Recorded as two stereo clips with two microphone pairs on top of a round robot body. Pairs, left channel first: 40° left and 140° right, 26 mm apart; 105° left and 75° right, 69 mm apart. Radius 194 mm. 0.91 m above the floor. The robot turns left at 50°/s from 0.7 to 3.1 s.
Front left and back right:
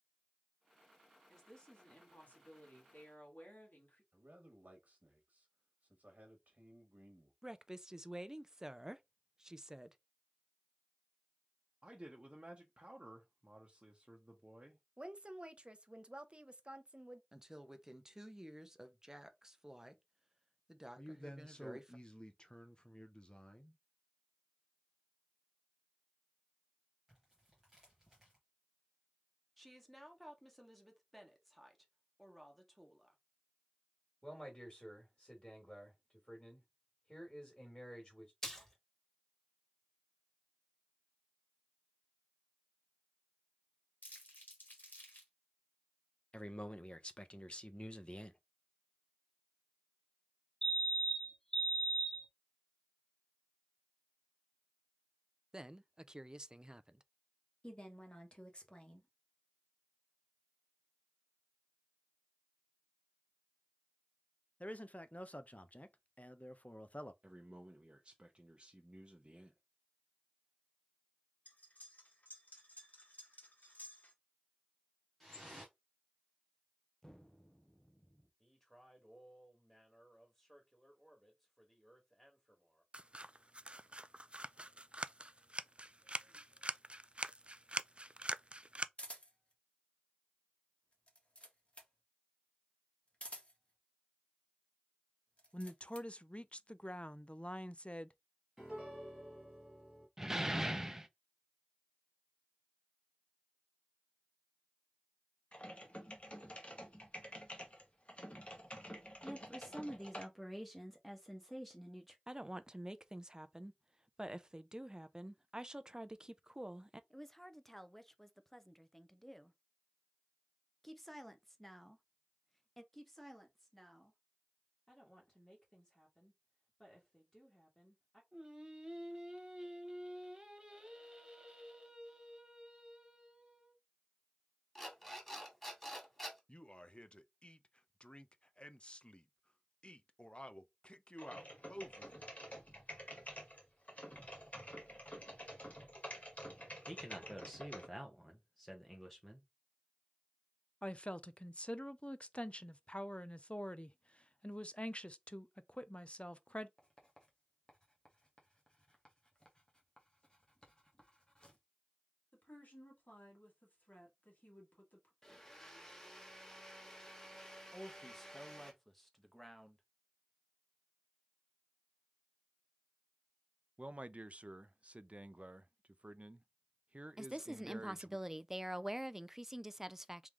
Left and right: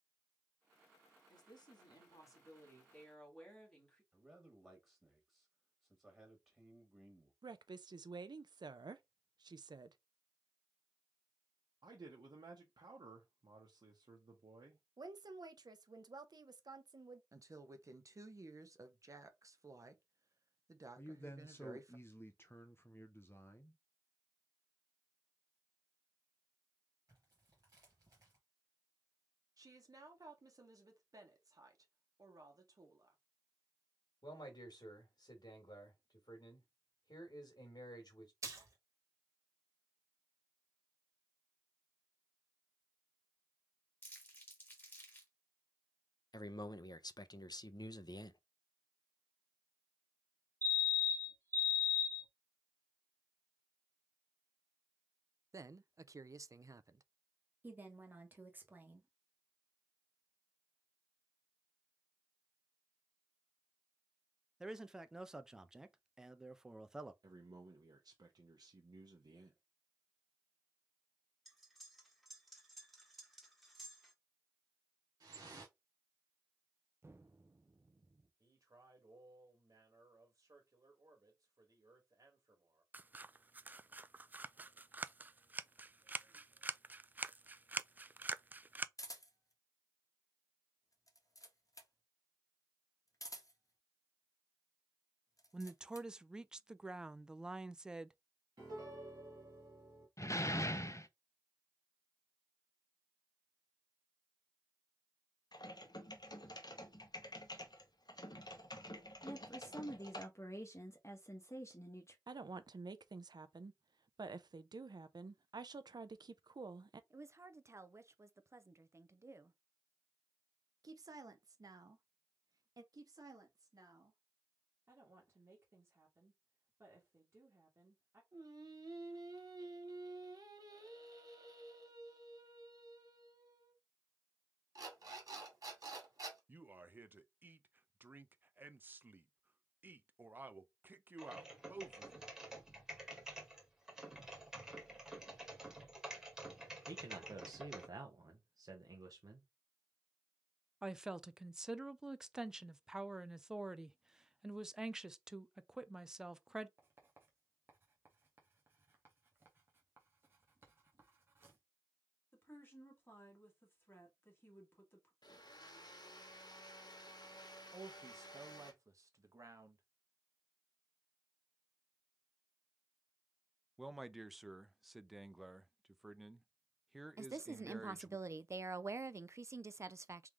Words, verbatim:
As this is an impossibility, they are aware of increase. I rather like snakes, since I had a tame green wolf. Breakfast is waiting, sir, she said. I did it with a magic powder, modestly asserted the boy. Winsome waitress wins wealthy Wisconsin wood. Until within two years of Jack's flight, the doctor Are you had then been so very easily turned from your design? She is now about Miss Elizabeth Bennet's height, or rather taller. Well, my dear sir, said Danglars to Ferdinand, here is a marriage which... Every moment we are expecting to receive news of the end. Then, a curious thing happened. He then went on to explain. There is in fact no such object, and therefore Othello. Every moment we are expecting to receive news of the end. He tried all manner of circular orbits for the Earth and for Mars. When the tortoise reached the ground, the lion said, Yet for some of these operations as sensation and nutrition. I don't want to make things happen, but if they do happen, I shall try to keep cool. And it was hard to tell which was the pleasanter thing to do. Keep silence now. And keep silence now. I don't want to make things happen, but if they do happen, I... You are here to eat, drink, and sleep. Eat, or I will kick you out, both of you. He cannot go to sea without one, said the Englishman. I felt a considerable extension of power and authority, and was anxious to acquit myself credit. The Persian replied with the threat that he would put the... Orpheus fell lifeless to the ground. Well, my dear sir, said Danglars to Ferdinand, here As is this is an impossibility, they are aware of increasing dissatisfaction.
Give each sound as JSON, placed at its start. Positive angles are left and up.
{"t": 1.3, "sound": "a woman speaking", "azimuth_deg": 115, "distance_m": 2.0}
{"t": 4.1, "sound": "a man speaking", "azimuth_deg": -150, "distance_m": 1.2}
{"t": 7.4, "sound": "a woman speaking", "azimuth_deg": -65, "distance_m": 0.5}
{"t": 11.8, "sound": "a man speaking", "azimuth_deg": -80, "distance_m": 1.0}
{"t": 15.0, "sound": "a woman speaking", "azimuth_deg": -90, "distance_m": 0.8}
{"t": 17.3, "sound": "a woman speaking", "azimuth_deg": -70, "distance_m": 1.1}
{"t": 21.0, "sound": "a man speaking", "azimuth_deg": 80, "distance_m": 0.8}
{"t": 27.1, "sound": "tearing paper", "azimuth_deg": -55, "distance_m": 0.8}
{"t": 29.6, "sound": "a woman speaking", "azimuth_deg": -45, "distance_m": 1.6}
{"t": 34.2, "sound": "a man speaking", "azimuth_deg": 105, "distance_m": 1.7}
{"t": 38.4, "sound": "a splash", "azimuth_deg": -30, "distance_m": 1.7}
{"t": 44.0, "sound": "crumpling", "azimuth_deg": 45, "distance_m": 2.0}
{"t": 46.3, "sound": "a man speaking", "azimuth_deg": 90, "distance_m": 0.6}
{"t": 50.6, "sound": "a fire alarm", "azimuth_deg": 85, "distance_m": 2.0}
{"t": 55.5, "sound": "a man speaking", "azimuth_deg": -85, "distance_m": 0.6}
{"t": 57.6, "sound": "a woman speaking", "azimuth_deg": -10, "distance_m": 1.3}
{"t": 64.6, "sound": "a man speaking", "azimuth_deg": 10, "distance_m": 0.6}
{"t": 67.2, "sound": "a man speaking", "azimuth_deg": -85, "distance_m": 0.9}
{"t": 71.5, "sound": "cutlery clinking", "azimuth_deg": 20, "distance_m": 1.6}
{"t": 75.2, "sound": "dripping", "azimuth_deg": -45, "distance_m": 0.6}
{"t": 77.0, "sound": "an explosion", "azimuth_deg": -25, "distance_m": 0.9}
{"t": 78.4, "sound": "a man speaking", "azimuth_deg": -40, "distance_m": 1.8}
{"t": 82.9, "sound": "scissors", "azimuth_deg": -130, "distance_m": 0.5}
{"t": 89.0, "sound": "a camera shutter", "azimuth_deg": 80, "distance_m": 1.6}
{"t": 95.5, "sound": "a woman speaking", "azimuth_deg": 10, "distance_m": 0.6}
{"t": 98.6, "sound": "a piano", "azimuth_deg": -55, "distance_m": 1.1}
{"t": 100.2, "sound": "a door slam", "azimuth_deg": 150, "distance_m": 0.5}
{"t": 105.5, "sound": "typing on a keyboard", "azimuth_deg": 85, "distance_m": 0.7}
{"t": 109.2, "sound": "a woman speaking", "azimuth_deg": 125, "distance_m": 0.8}
{"t": 112.3, "sound": "a woman speaking", "azimuth_deg": -75, "distance_m": 0.6}
{"t": 117.1, "sound": "a woman speaking", "azimuth_deg": -35, "distance_m": 0.8}
{"t": 120.8, "sound": "a woman speaking", "azimuth_deg": -40, "distance_m": 0.9}
{"t": 122.9, "sound": "a woman speaking", "azimuth_deg": -40, "distance_m": 1.4}
{"t": 124.9, "sound": "a woman speaking", "azimuth_deg": -20, "distance_m": 1.4}
{"t": 128.3, "sound": "singing", "azimuth_deg": -80, "distance_m": 1.7}
{"t": 134.8, "sound": "an alarm clock", "azimuth_deg": -40, "distance_m": 1.9}
{"t": 136.5, "sound": "a man speaking", "azimuth_deg": -10, "distance_m": 0.5}
{"t": 141.2, "sound": "typing on a keyboard", "azimuth_deg": 10, "distance_m": 1.6}
{"t": 146.9, "sound": "a man speaking", "azimuth_deg": -40, "distance_m": 0.9}
{"t": 150.8, "sound": "a woman speaking", "azimuth_deg": 10, "distance_m": 0.6}
{"t": 156.8, "sound": "writing", "azimuth_deg": -20, "distance_m": 0.6}
{"t": 162.3, "sound": "a woman speaking", "azimuth_deg": 50, "distance_m": 2.0}
{"t": 165.2, "sound": "a blender", "azimuth_deg": 115, "distance_m": 1.0}
{"t": 167.7, "sound": "a man speaking", "azimuth_deg": -40, "distance_m": 1.4}
{"t": 173.8, "sound": "a man speaking", "azimuth_deg": -165, "distance_m": 0.5}
{"t": 177.2, "sound": "a woman speaking", "azimuth_deg": -70, "distance_m": 0.5}